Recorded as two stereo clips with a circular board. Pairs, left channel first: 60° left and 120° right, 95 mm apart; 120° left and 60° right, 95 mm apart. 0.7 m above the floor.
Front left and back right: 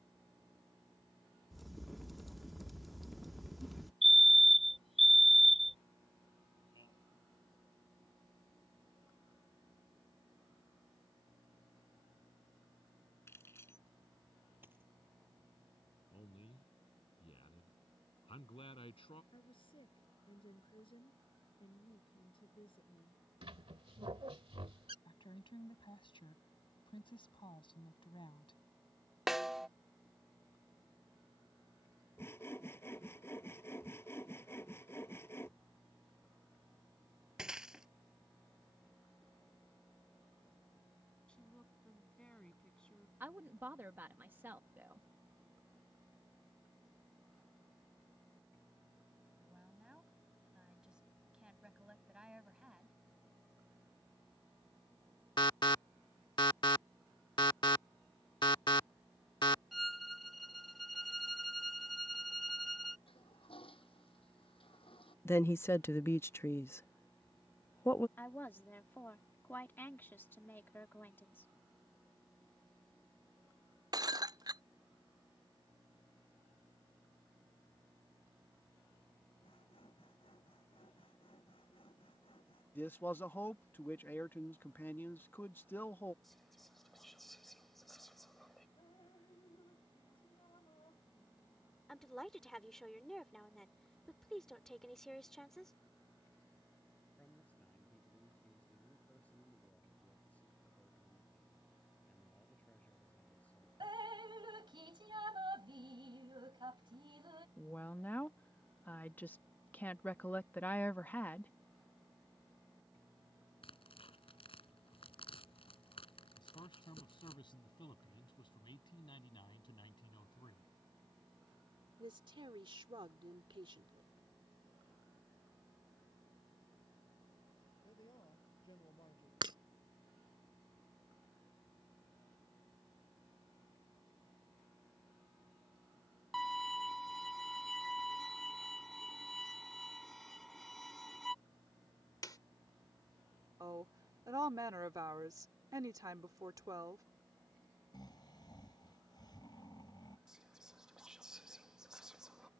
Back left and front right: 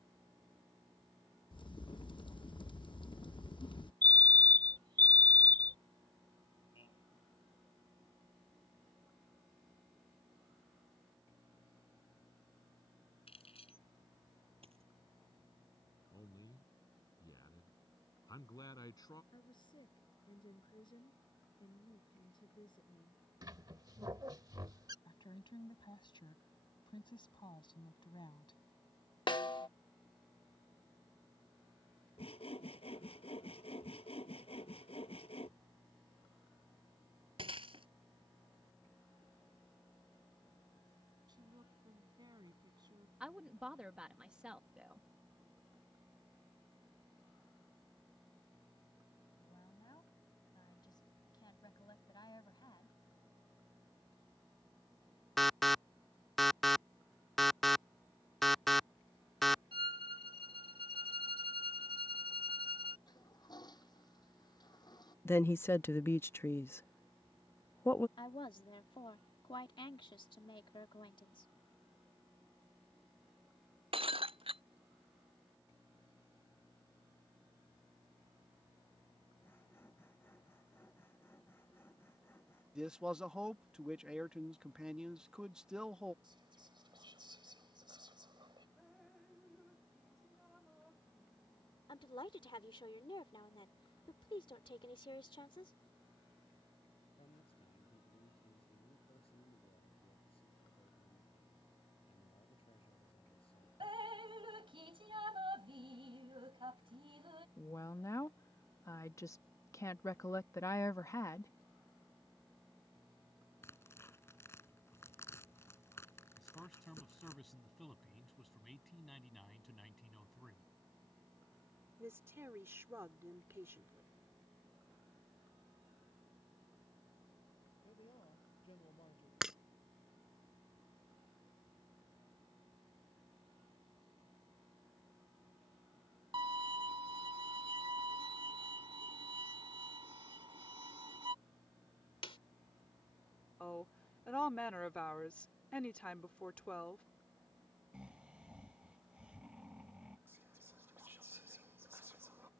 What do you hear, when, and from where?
1.5 s a crack: 150° left
4.0 s a fire alarm: 30° right
6.7 s a man speaking: 95° left
13.3 s keys jangling: 125° left
14.6 s a dropped coin: 50° right
16.1 s a man speaking: 70° left
19.3 s a woman speaking: 85° left
23.4 s a squeak: 105° right
25.1 s a woman speaking: 85° left
29.3 s a snare drum: 155° left
32.2 s sawing: 125° left
37.4 s breaking glass: 35° right
41.3 s a woman speaking: 20° right
43.2 s a woman speaking: 125° right
49.4 s a woman speaking: 160° left
55.4 s an alarm: 30° left
59.7 s a violin: 30° right
63.1 s a toilet flushing: 75° left
65.2 s a woman speaking: 85° left
68.2 s a woman speaking: 125° left
73.9 s breaking glass: 75° right
79.4 s sawing: 50° left
82.8 s a man speaking: 15° left
86.2 s whispering: 25° right
88.8 s dripping: 30° left
91.9 s a woman speaking: 145° left
97.2 s a man speaking: 135° left
103.8 s dripping: 90° right
107.6 s a woman speaking: 115° left
113.6 s tearing paper: 55° left
116.4 s a man speaking: 30° left
122.0 s a woman speaking: 120° right
127.8 s a man speaking: 95° left
129.4 s breaking glass: 145° right
136.3 s a violin: 25° right
142.2 s a snare drum: 105° left
143.6 s a woman speaking: 165° right
147.9 s snoring: 20° left
150.3 s whispering: 50° right